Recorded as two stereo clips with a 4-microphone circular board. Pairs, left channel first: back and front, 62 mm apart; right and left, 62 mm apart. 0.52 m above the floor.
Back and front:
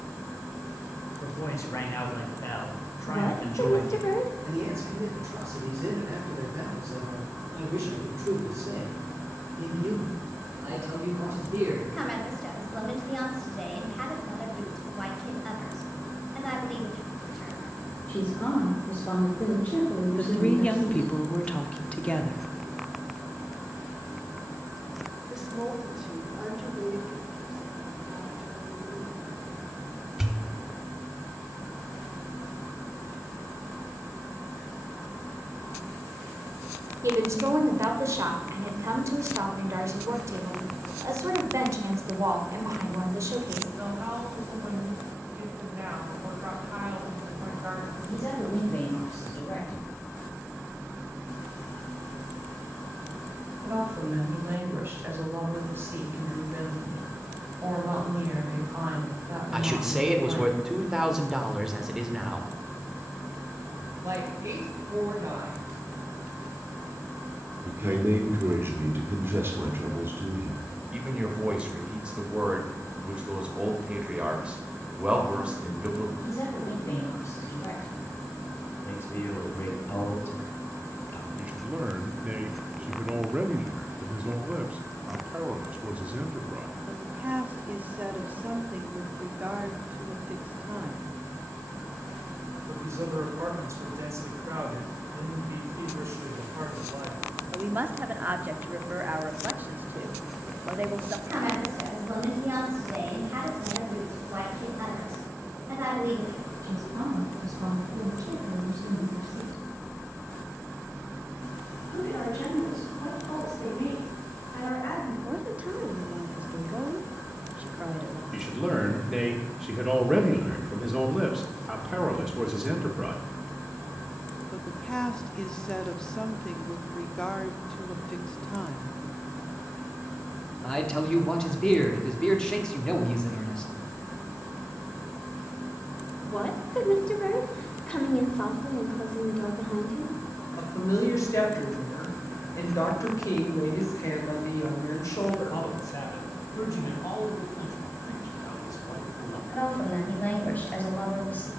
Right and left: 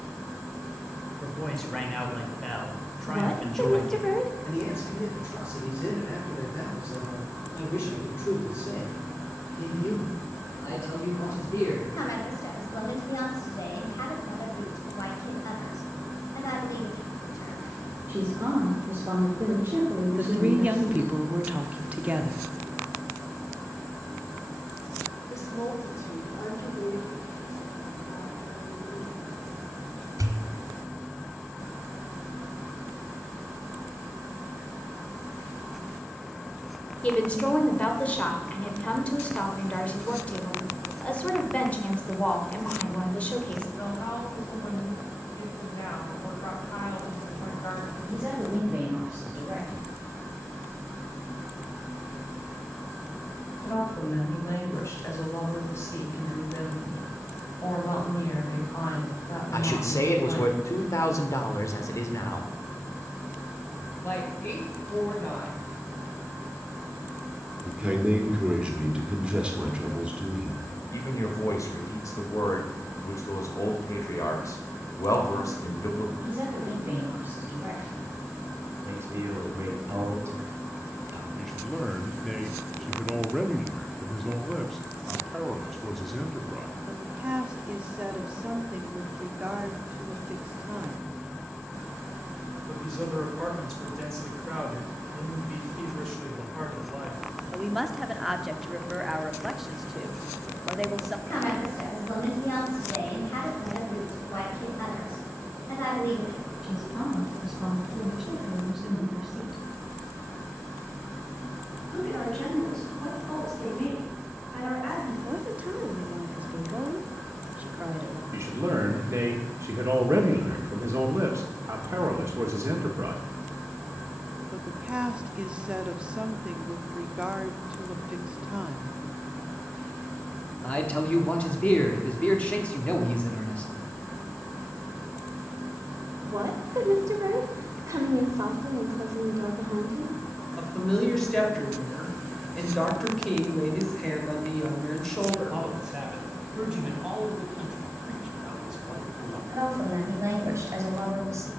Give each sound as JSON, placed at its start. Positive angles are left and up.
{"t": 1.2, "sound": "a man speaking", "azimuth_deg": -175, "distance_m": 2.0}
{"t": 3.1, "sound": "a woman speaking", "azimuth_deg": -170, "distance_m": 1.3}
{"t": 4.4, "sound": "a man speaking", "azimuth_deg": -45, "distance_m": 6.0}
{"t": 10.6, "sound": "a man speaking", "azimuth_deg": -40, "distance_m": 5.5}
{"t": 11.9, "sound": "a woman speaking", "azimuth_deg": -100, "distance_m": 2.5}
{"t": 18.1, "sound": "a woman speaking", "azimuth_deg": 125, "distance_m": 1.9}
{"t": 20.2, "sound": "a woman speaking", "azimuth_deg": 130, "distance_m": 0.8}
{"t": 25.3, "sound": "a woman speaking", "azimuth_deg": -85, "distance_m": 1.9}
{"t": 30.2, "sound": "a pop", "azimuth_deg": 80, "distance_m": 1.3}
{"t": 37.0, "sound": "a woman speaking", "azimuth_deg": -25, "distance_m": 1.6}
{"t": 43.8, "sound": "a woman speaking", "azimuth_deg": -60, "distance_m": 3.5}
{"t": 48.1, "sound": "a man speaking", "azimuth_deg": 155, "distance_m": 2.5}
{"t": 53.6, "sound": "a woman speaking", "azimuth_deg": -50, "distance_m": 3.0}
{"t": 59.5, "sound": "a man speaking", "azimuth_deg": -85, "distance_m": 1.5}
{"t": 64.0, "sound": "a woman speaking", "azimuth_deg": -35, "distance_m": 3.5}
{"t": 67.6, "sound": "a man speaking", "azimuth_deg": 25, "distance_m": 1.8}
{"t": 70.9, "sound": "a man speaking", "azimuth_deg": -70, "distance_m": 1.7}
{"t": 76.2, "sound": "a man speaking", "azimuth_deg": 150, "distance_m": 3.0}
{"t": 78.9, "sound": "a man speaking", "azimuth_deg": 135, "distance_m": 2.5}
{"t": 81.4, "sound": "a man speaking", "azimuth_deg": 0, "distance_m": 0.7}
{"t": 86.9, "sound": "a woman speaking", "azimuth_deg": 35, "distance_m": 0.8}
{"t": 92.7, "sound": "a man speaking", "azimuth_deg": -5, "distance_m": 2.0}
{"t": 97.5, "sound": "a woman speaking", "azimuth_deg": 10, "distance_m": 0.8}
{"t": 101.3, "sound": "a woman speaking", "azimuth_deg": -50, "distance_m": 3.0}
{"t": 106.6, "sound": "a woman speaking", "azimuth_deg": 0, "distance_m": 3.5}
{"t": 111.9, "sound": "a woman speaking", "azimuth_deg": -175, "distance_m": 6.5}
{"t": 115.2, "sound": "a woman speaking", "azimuth_deg": 45, "distance_m": 1.0}
{"t": 118.3, "sound": "a man speaking", "azimuth_deg": 85, "distance_m": 1.2}
{"t": 124.5, "sound": "a woman speaking", "azimuth_deg": 120, "distance_m": 0.6}
{"t": 130.6, "sound": "a man speaking", "azimuth_deg": -120, "distance_m": 1.4}
{"t": 136.2, "sound": "a woman speaking", "azimuth_deg": 110, "distance_m": 1.7}
{"t": 140.6, "sound": "a woman speaking", "azimuth_deg": -170, "distance_m": 2.5}
{"t": 145.5, "sound": "a man speaking", "azimuth_deg": 165, "distance_m": 2.5}
{"t": 149.5, "sound": "a woman speaking", "azimuth_deg": 120, "distance_m": 2.5}